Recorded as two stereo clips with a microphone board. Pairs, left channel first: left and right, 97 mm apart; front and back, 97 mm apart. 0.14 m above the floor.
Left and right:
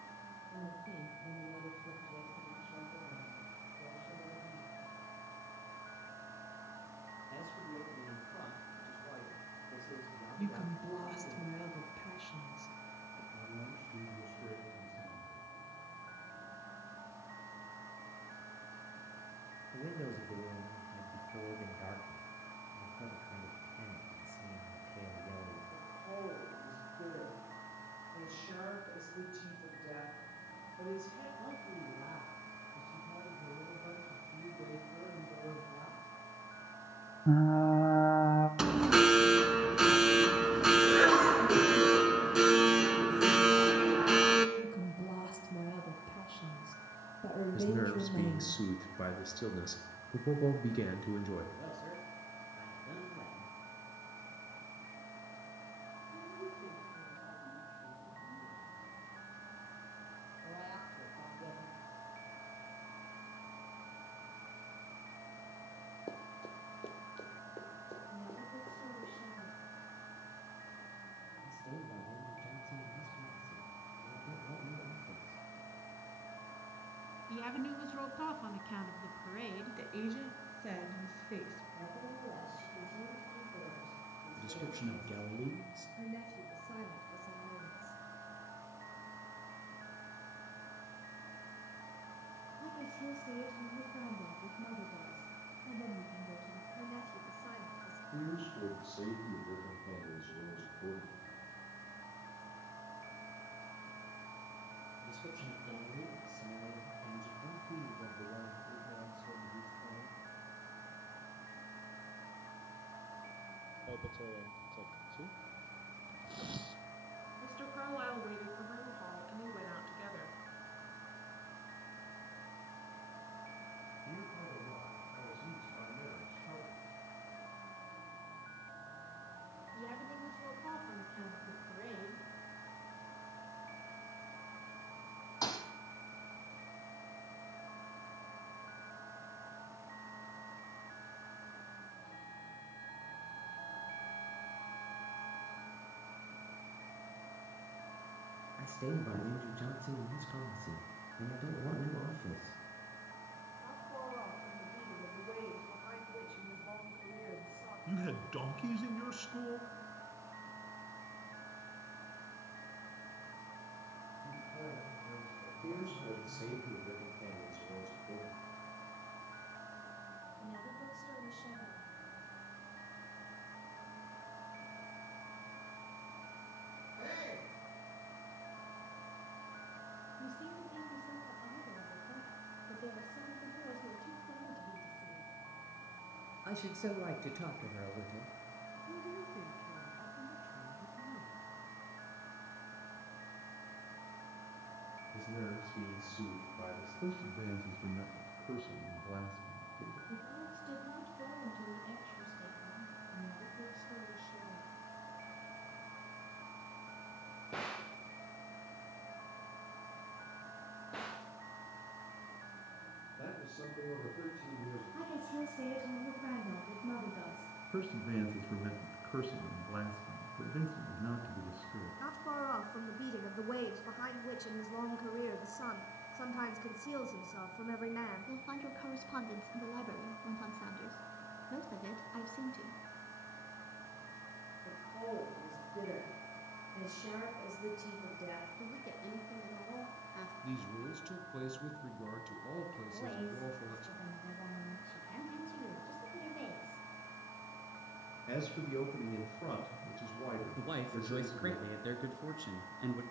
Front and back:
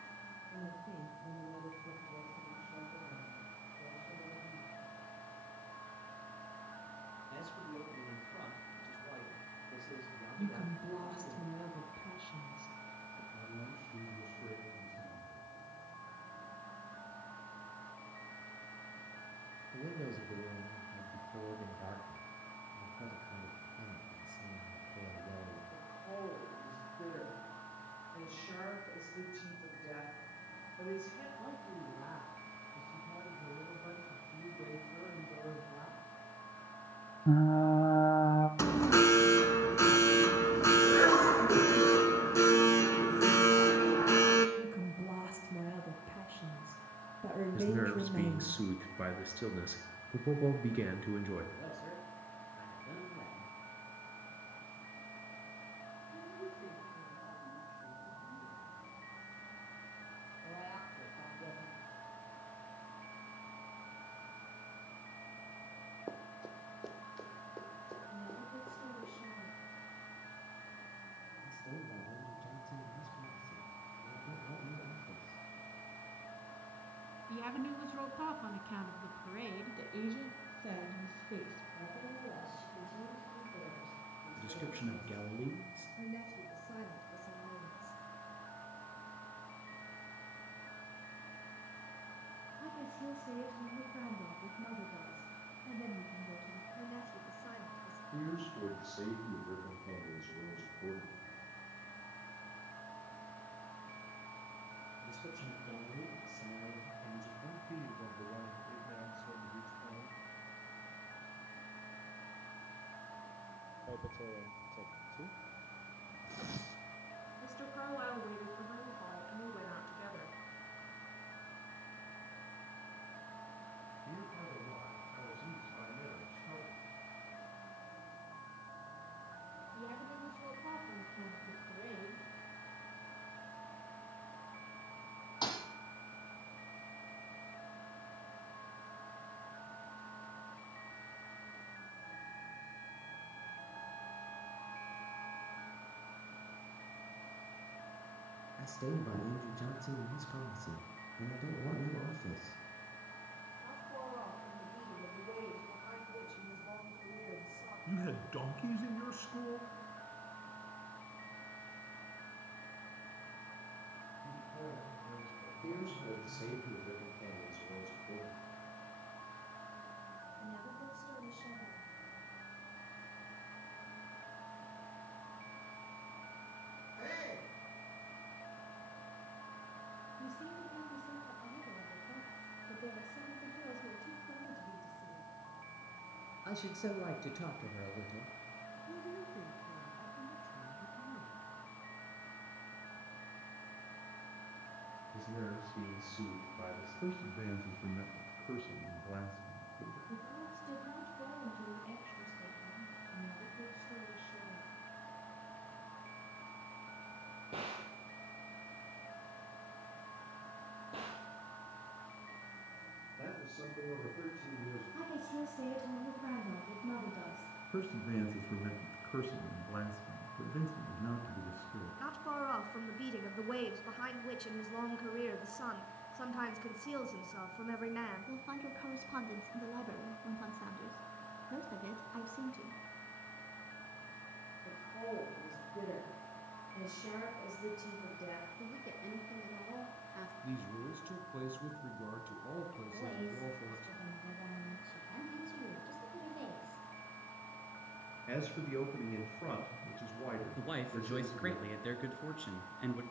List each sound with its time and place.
0.5 s a woman speaking: 105° right, 2 m; by 4.8 s 160° right, 7 m
7.3 s a man speaking: 150° left, 5.5 m
10.4 s a woman speaking: straight behind, 2 m
13.3 s a man speaking: 40° right, 4.5 m
19.7 s a man speaking: 150° right, 2.5 m
25.7 s a woman speaking: 70° right, 6.5 m
31.4 s a man speaking: 95° right, 6 m
37.3 s frying: 40° left, 0.6 m
38.6 s an alarm: 10° right, 0.9 m
44.6 s a woman speaking: 110° left, 2.5 m
47.5 s a man speaking: 115° left, 1.7 m
51.6 s a man speaking: 50° right, 2 m
56.1 s a woman speaking: 70° right, 7 m
60.4 s a woman speaking: 70° right, 3.5 m
66.1 s running footsteps: 115° left, 0.6 m; by 69.1 s 75° left, 2.5 m
68.1 s a woman speaking: 165° left, 8 m
71.4 s a man speaking: 30° left, 3.5 m
77.3 s a woman speaking: 140° left, 1.1 m
79.8 s a woman speaking: 175° right, 1.9 m
81.7 s a woman speaking: 30° right, 9.5 m
84.4 s a man speaking: 115° right, 1.9 m
86.0 s a woman speaking: 40° right, 2 m
92.6 s a woman speaking: 110° left, 1.7 m
96.8 s a woman speaking: 50° left, 1.6 m
98.1 s a man speaking: 100° left, 4 m
105.0 s a man speaking: 135° right, 6 m
107.4 s a man speaking: 100° right, 2.5 m
113.9 s tearing paper: 120° right, 0.8 m
117.4 s a woman speaking: 30° right, 1.7 m
124.0 s a man speaking: 125° left, 8.5 m
129.7 s a woman speaking: 175° right, 9 m
135.4 s a thud: 40° left, 1.5 m
142.0 s a flute: 65° left, 3 m
148.6 s a man speaking: 30° right, 2 m
153.6 s a woman speaking: 165° right, 7.5 m
157.9 s a man speaking: 10° right, 1.2 m
164.2 s a man speaking: 20° left, 5 m
165.6 s a man speaking: 45° right, 5.5 m
170.4 s a woman speaking: straight behind, 6 m
177.0 s a shout: 60° right, 8 m
180.2 s a woman speaking: 55° left, 3.5 m
186.4 s a man speaking: 40° right, 1.9 m
188.9 s a woman speaking: 40° right, 1.5 m
195.1 s a man speaking: 135° left, 5.5 m
197.0 s a man speaking: 75° right, 2.5 m
200.1 s a woman speaking: 115° right, 4 m
203.1 s a woman speaking: 115° right, 2 m
207.5 s a gunshot: 175° left, 2 m
213.2 s a man speaking: 120° left, 3.5 m
214.9 s a woman speaking: 150° right, 2.5 m
217.7 s a man speaking: 35° right, 1.8 m
222.0 s a woman speaking: 75° left, 1.2 m
228.3 s a woman speaking: 145° left, 1.1 m
234.7 s a woman speaking: 45° right, 3.5 m
238.6 s a woman speaking: 130° left, 2 m
240.4 s a man speaking: 155° right, 1.3 m
242.9 s a woman speaking: 165° left, 3 m
248.3 s a man speaking: 65° left, 2 m
250.6 s a man speaking: 75° right, 1.4 m